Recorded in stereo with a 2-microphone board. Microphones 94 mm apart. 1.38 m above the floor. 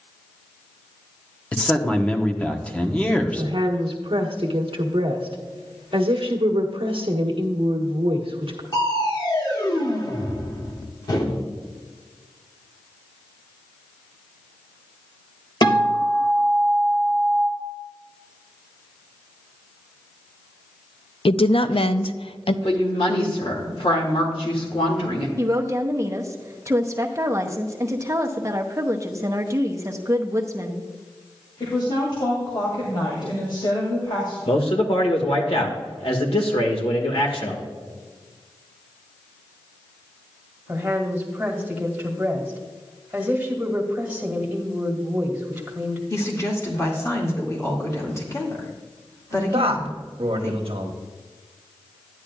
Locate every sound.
1.5 s a man speaking: 15° left (ahead or behind), 1.0 m
3.4 s a woman speaking: 70° right (ahead or behind), 1.2 m
8.7 s crushing: 45° left (ahead or behind), 1.4 m
15.6 s a guitar: 50° left (ahead or behind), 1.4 m
21.2 s a woman speaking: 75° left (ahead or behind), 0.5 m
22.6 s a woman speaking: 80° left, 2 m
25.4 s a woman speaking: 30° right (ahead or behind), 0.9 m
31.6 s a woman speaking: 60° left (ahead or behind), 2.5 m
34.5 s a man speaking: 80° left, 1.6 m
40.7 s a woman speaking: 10° right (ahead or behind), 2 m
46.1 s a woman speaking: 35° left (ahead or behind), 2 m
49.5 s a man speaking: 80° right, 1.2 m